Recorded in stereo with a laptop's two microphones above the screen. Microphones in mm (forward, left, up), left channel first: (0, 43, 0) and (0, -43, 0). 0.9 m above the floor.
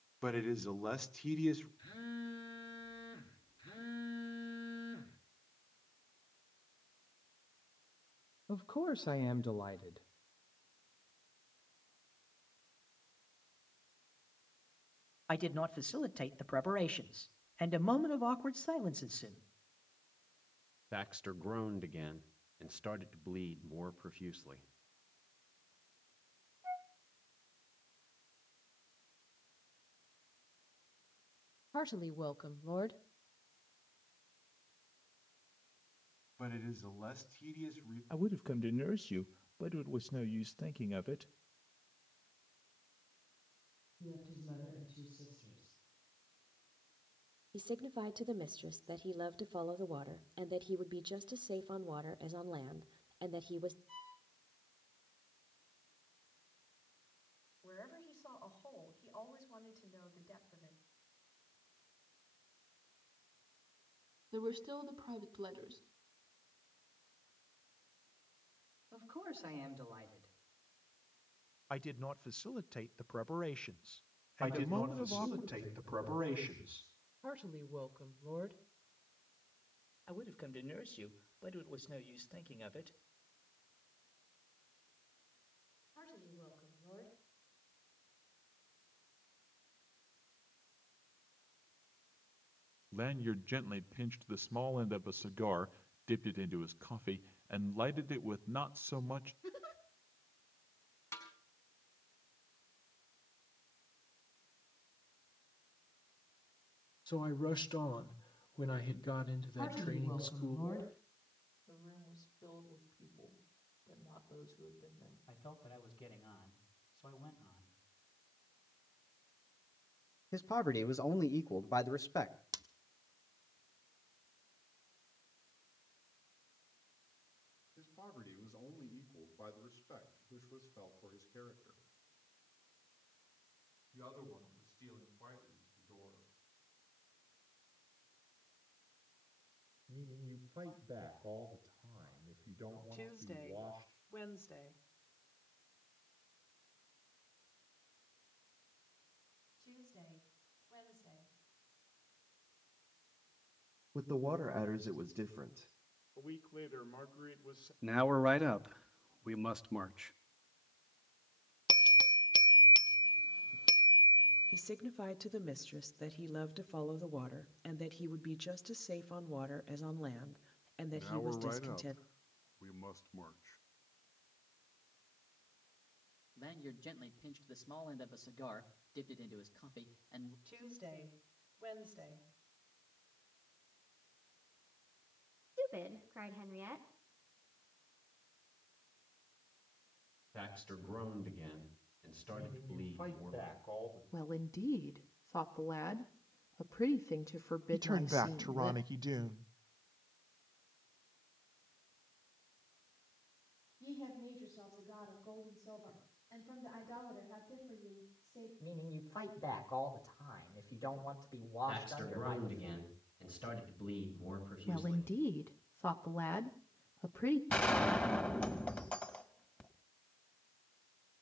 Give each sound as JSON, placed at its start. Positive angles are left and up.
{"t": 0.2, "sound": "a man speaking", "side_deg": 5, "distance_m": 1.3}
{"t": 1.8, "sound": "a phone buzzing", "side_deg": 65, "distance_m": 2.0}
{"t": 8.5, "sound": "a man speaking", "side_deg": 60, "distance_m": 0.6}
{"t": 15.3, "sound": "a man speaking", "side_deg": 10, "distance_m": 1.3}
{"t": 20.9, "sound": "a man speaking", "side_deg": -15, "distance_m": 0.6}
{"t": 26.6, "sound": "a flute", "side_deg": -30, "distance_m": 0.7}
{"t": 31.7, "sound": "a woman speaking", "side_deg": 50, "distance_m": 0.7}
{"t": 36.4, "sound": "a man speaking", "side_deg": 25, "distance_m": 2.5}
{"t": 38.1, "sound": "a man speaking", "side_deg": 0, "distance_m": 0.6}
{"t": 44.0, "sound": "a woman speaking", "side_deg": 75, "distance_m": 9.0}
{"t": 47.5, "sound": "a woman speaking", "side_deg": -65, "distance_m": 1.1}
{"t": 53.9, "sound": "a violin", "side_deg": 0, "distance_m": 8.5}
{"t": 57.6, "sound": "a woman speaking", "side_deg": 50, "distance_m": 5.5}
{"t": 64.3, "sound": "a woman speaking", "side_deg": -65, "distance_m": 2.5}
{"t": 68.9, "sound": "a man speaking", "side_deg": -30, "distance_m": 3.5}
{"t": 71.7, "sound": "a man speaking", "side_deg": 10, "distance_m": 0.5}
{"t": 74.4, "sound": "a man speaking", "side_deg": -20, "distance_m": 5.0}
{"t": 77.2, "sound": "a woman speaking", "side_deg": 0, "distance_m": 1.4}
{"t": 80.1, "sound": "a man speaking", "side_deg": 20, "distance_m": 1.7}
{"t": 86.0, "sound": "a woman speaking", "side_deg": 55, "distance_m": 7.5}
{"t": 92.9, "sound": "a man speaking", "side_deg": -25, "distance_m": 0.6}
{"t": 99.4, "sound": "a giggle", "side_deg": 50, "distance_m": 2.5}
{"t": 101.1, "sound": "a snare drum", "side_deg": 40, "distance_m": 5.0}
{"t": 107.1, "sound": "a man speaking", "side_deg": 60, "distance_m": 1.5}
{"t": 109.6, "sound": "a woman speaking", "side_deg": 40, "distance_m": 6.0}
{"t": 111.7, "sound": "a woman speaking", "side_deg": 55, "distance_m": 3.5}
{"t": 115.3, "sound": "a man speaking", "side_deg": 80, "distance_m": 5.5}
{"t": 120.3, "sound": "a man speaking", "side_deg": 40, "distance_m": 0.9}
{"t": 122.5, "sound": "scissors", "side_deg": -50, "distance_m": 0.6}
{"t": 127.8, "sound": "a man speaking", "side_deg": 40, "distance_m": 3.0}
{"t": 133.9, "sound": "a man speaking", "side_deg": 30, "distance_m": 8.0}
{"t": 139.9, "sound": "a man speaking", "side_deg": -55, "distance_m": 6.0}
{"t": 142.9, "sound": "a woman speaking", "side_deg": 25, "distance_m": 1.9}
{"t": 149.6, "sound": "a woman speaking", "side_deg": 60, "distance_m": 6.5}
{"t": 153.9, "sound": "a man speaking", "side_deg": -30, "distance_m": 0.8}
{"t": 156.2, "sound": "a man speaking", "side_deg": 65, "distance_m": 2.5}
{"t": 157.8, "sound": "a man speaking", "side_deg": -5, "distance_m": 0.9}
{"t": 161.7, "sound": "a bell", "side_deg": 60, "distance_m": 0.6}
{"t": 164.5, "sound": "a woman speaking", "side_deg": 0, "distance_m": 1.1}
{"t": 170.9, "sound": "a man speaking", "side_deg": 40, "distance_m": 0.8}
{"t": 176.4, "sound": "a man speaking", "side_deg": 50, "distance_m": 2.0}
{"t": 180.4, "sound": "a woman speaking", "side_deg": -15, "distance_m": 5.0}
{"t": 185.6, "sound": "a woman speaking", "side_deg": -25, "distance_m": 1.7}
{"t": 190.3, "sound": "a man speaking", "side_deg": 15, "distance_m": 7.0}
{"t": 192.3, "sound": "a man speaking", "side_deg": 80, "distance_m": 5.5}
{"t": 194.1, "sound": "a woman speaking", "side_deg": 35, "distance_m": 1.6}
{"t": 197.7, "sound": "a man speaking", "side_deg": -50, "distance_m": 0.7}
{"t": 203.8, "sound": "a woman speaking", "side_deg": 45, "distance_m": 5.0}
{"t": 208.6, "sound": "a man speaking", "side_deg": 50, "distance_m": 3.5}
{"t": 211.7, "sound": "a man speaking", "side_deg": 80, "distance_m": 9.5}
{"t": 214.7, "sound": "a woman speaking", "side_deg": 25, "distance_m": 0.9}
{"t": 217.5, "sound": "a gunshot", "side_deg": 20, "distance_m": 2.0}